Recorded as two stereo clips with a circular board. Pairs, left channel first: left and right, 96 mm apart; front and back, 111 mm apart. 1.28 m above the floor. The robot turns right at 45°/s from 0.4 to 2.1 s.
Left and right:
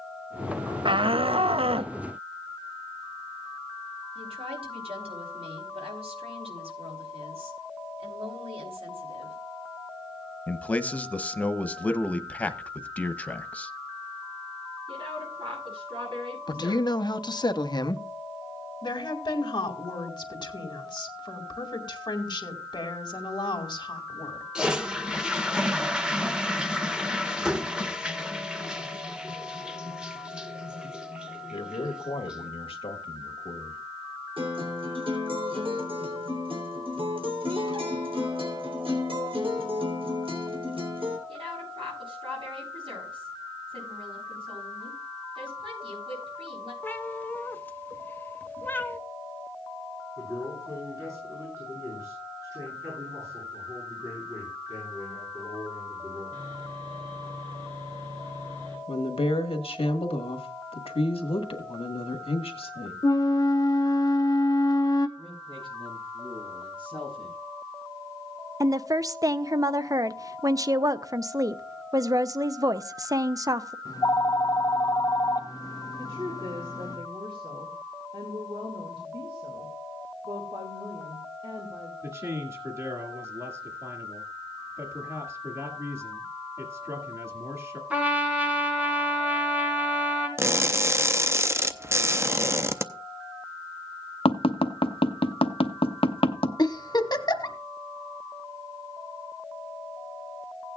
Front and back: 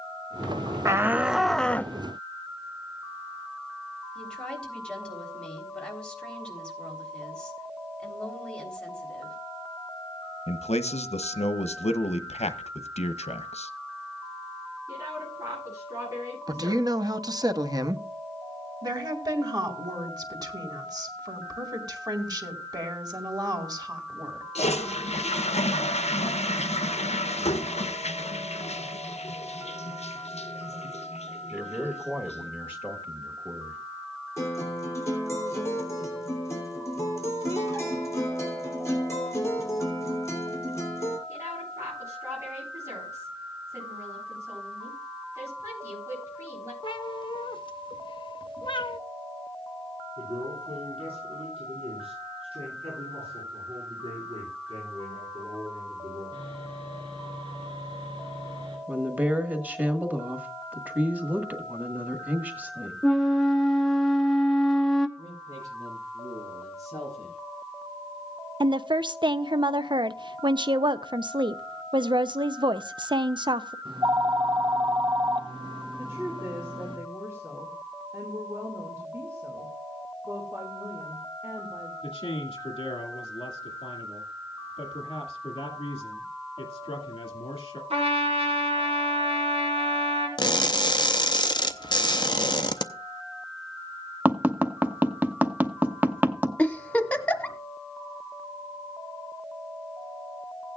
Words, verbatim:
He tried to be gentle with me, but I was strange in this world of his, and lonely and sensitive. In places, the snow was literally packed with deer tracks. Get out a crock of strawberry butter. Do you know how to settle him? There have been hot words between us, for perfect friendship bears and allows hot words. They're very quiet when they're stalking your quarry. Get out a crock of strawberry preserves, said Marilla consolingly. There's plenty of whipped cream left. The girl, clinging desperately to the noose, strained every muscle to hold the great weight dangling at the lower end of the rope. When the bear had shambled off, the trees looked at one another anxiously. Drink makes men cruel and selfish. And the first thing her mother heard when she awoke from sleep was Rosalie's voice saying softly, "The truth is that they were so, and were well known to be so, both by William and by..." The change for Darrow was less definable, but perhaps for that reason, it struck him as more sharp.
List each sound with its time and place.
0.8 s a shout: 120° right, 0.6 m; by 1.9 s 70° right, 0.6 m
4.2 s a woman speaking: 80° right, 3.5 m
10.5 s a man speaking: 15° left, 0.8 m
14.9 s a woman speaking: 120° right, 9.5 m
16.5 s a man speaking: 130° left, 0.9 m
18.8 s a woman speaking: 130° left, 2 m
24.6 s a toilet flushing: 10° right, 0.8 m
31.5 s a man speaking: 110° left, 1.7 m
34.4 s a guitar: 65° right, 3 m
41.3 s a woman speaking: 115° right, 9.5 m
46.8 s a cat meowing: 25° left, 0.8 m
50.2 s a man speaking: 150° right, 9 m
56.3 s sawing: 135° right, 5.5 m
58.9 s a woman speaking: 105° left, 1.7 m
63.0 s a flute: 90° left, 0.8 m
65.2 s a man speaking: 120° right, 8 m
68.6 s a woman speaking: 140° right, 0.5 m
73.8 s a phone ringing: 140° left, 1.0 m
76.0 s a woman speaking: 115° right, 2 m
82.0 s a man speaking: 35° right, 2 m
87.9 s a trumpet: 165° right, 3 m
90.4 s crushing: 35° right, 0.6 m
94.2 s tapping: 105° left, 0.8 m
96.6 s a giggle: 70° left, 1.3 m